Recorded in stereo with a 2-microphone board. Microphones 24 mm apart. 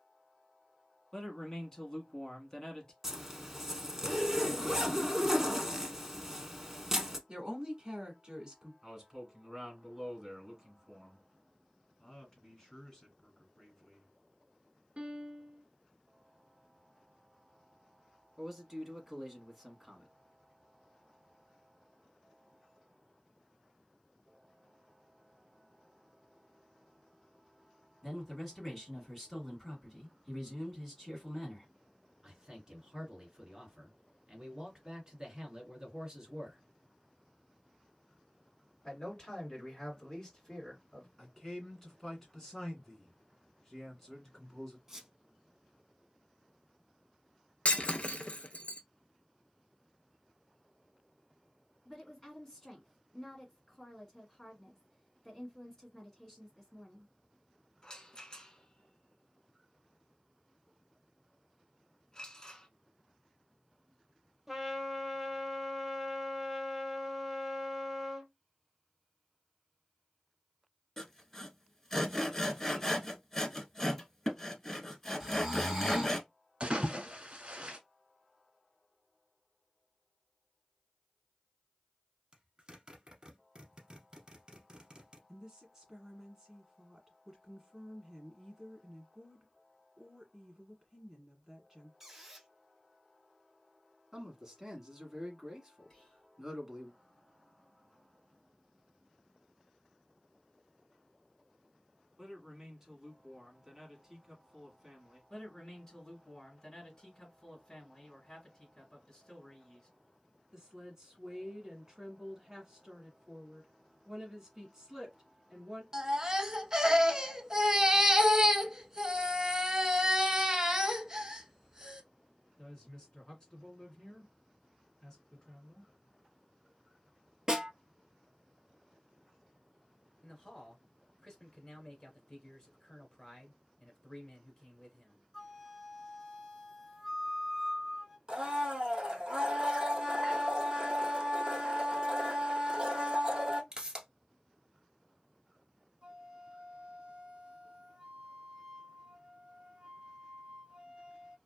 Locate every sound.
1.1 s a man speaking: 30° left (ahead or behind), 1.1 m
3.0 s a zipper: 15° right (ahead or behind), 0.6 m
7.3 s a woman speaking: 35° right (ahead or behind), 1.2 m
8.8 s a man speaking: 20° right (ahead or behind), 1.5 m
12.0 s a man speaking: 30° left (ahead or behind), 2.0 m
15.0 s a piano: 45° right (ahead or behind), 0.8 m
18.4 s a man speaking: centre (ahead or behind), 1.1 m
28.0 s a man speaking: centre (ahead or behind), 1.8 m
32.2 s a man speaking: 20° right (ahead or behind), 1.9 m
38.8 s a man speaking: 30° left (ahead or behind), 1.9 m
41.2 s a man speaking: 15° left (ahead or behind), 1.8 m
44.9 s a squeak: 15° right (ahead or behind), 0.7 m
47.6 s breaking glass: 75° left (ahead or behind), 0.5 m
51.9 s a woman speaking: 20° left (ahead or behind), 1.5 m
57.8 s a rattle: 35° left (ahead or behind), 0.6 m
64.5 s a trumpet: 10° right (ahead or behind), 0.6 m
71.0 s sawing: 20° left (ahead or behind), 1.0 m
75.2 s snoring: 15° right (ahead or behind), 1.9 m
76.6 s a splash: 50° right (ahead or behind), 1.2 m
82.3 s a zipper: 35° right (ahead or behind), 1.1 m
85.3 s a woman speaking: 20° right (ahead or behind), 1.5 m
92.0 s a squeak: 10° right (ahead or behind), 0.8 m
94.1 s a man speaking: 20° right (ahead or behind), 1.1 m
95.9 s whispering: 20° left (ahead or behind), 1.4 m
102.2 s a man speaking: 15° right (ahead or behind), 1.2 m
105.3 s a man speaking: 20° left (ahead or behind), 1.4 m
110.5 s a woman speaking: 25° right (ahead or behind), 1.3 m
115.9 s a baby crying: 25° right (ahead or behind), 0.6 m
122.6 s a woman speaking: 40° left (ahead or behind), 2 m
127.5 s a snare drum: 25° right (ahead or behind), 0.9 m
130.2 s a man speaking: 35° left (ahead or behind), 1.4 m
135.3 s a flute: 15° left (ahead or behind), 0.9 m
138.3 s a blender: 35° right (ahead or behind), 1.0 m
143.7 s a pop: 30° right (ahead or behind), 1.3 m
146.0 s a flute: 50° right (ahead or behind), 0.7 m